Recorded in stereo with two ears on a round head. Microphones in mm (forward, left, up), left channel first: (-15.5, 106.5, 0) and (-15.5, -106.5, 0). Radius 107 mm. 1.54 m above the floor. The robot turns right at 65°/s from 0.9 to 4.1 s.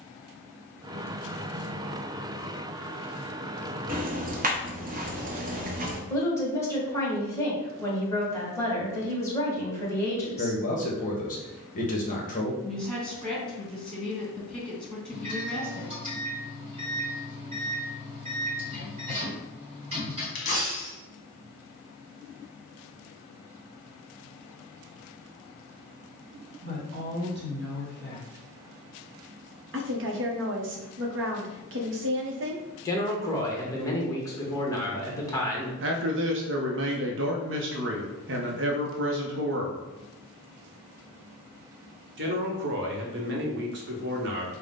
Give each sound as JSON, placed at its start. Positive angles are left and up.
{"t": 3.9, "sound": "ticking", "side_deg": -35, "distance_m": 0.9}
{"t": 6.1, "sound": "a woman speaking", "side_deg": 10, "distance_m": 1.6}
{"t": 10.4, "sound": "a man speaking", "side_deg": 35, "distance_m": 1.1}
{"t": 12.6, "sound": "a woman speaking", "side_deg": 5, "distance_m": 1.7}
{"t": 15.1, "sound": "a microwave", "side_deg": -25, "distance_m": 1.5}
{"t": 20.4, "sound": "a dropped coin", "side_deg": 35, "distance_m": 1.0}
{"t": 26.6, "sound": "a woman speaking", "side_deg": -50, "distance_m": 1.8}
{"t": 29.7, "sound": "a woman speaking", "side_deg": -55, "distance_m": 0.9}
{"t": 32.9, "sound": "a man speaking", "side_deg": 15, "distance_m": 1.1}
{"t": 35.8, "sound": "a man speaking", "side_deg": -50, "distance_m": 0.7}
{"t": 42.2, "sound": "a man speaking", "side_deg": -50, "distance_m": 1.1}